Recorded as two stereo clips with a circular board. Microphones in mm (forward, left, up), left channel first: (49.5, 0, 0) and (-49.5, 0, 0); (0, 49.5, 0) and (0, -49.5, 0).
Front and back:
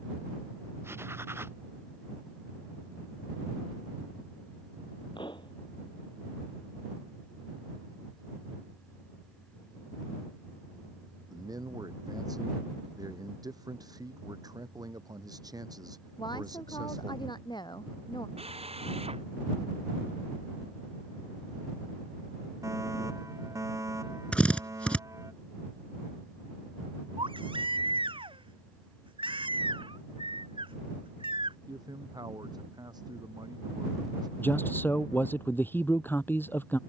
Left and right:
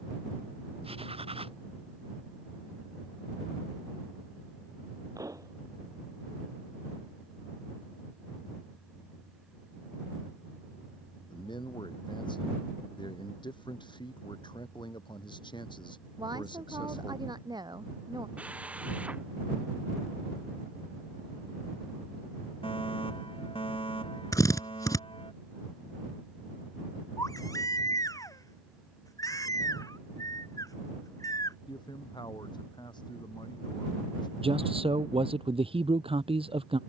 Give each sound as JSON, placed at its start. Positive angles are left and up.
{"t": 0.8, "sound": "writing", "azimuth_deg": -115}
{"t": 5.2, "sound": "a pop", "azimuth_deg": -35}
{"t": 11.3, "sound": "a man speaking", "azimuth_deg": 130}
{"t": 16.2, "sound": "a woman speaking", "azimuth_deg": -45}
{"t": 18.4, "sound": "a drill", "azimuth_deg": -165}
{"t": 22.6, "sound": "a fire alarm", "azimuth_deg": 120}
{"t": 24.3, "sound": "a drill", "azimuth_deg": 70}
{"t": 27.2, "sound": "a baby crying", "azimuth_deg": 145}
{"t": 31.7, "sound": "a man speaking", "azimuth_deg": 135}
{"t": 34.4, "sound": "a man speaking", "azimuth_deg": -70}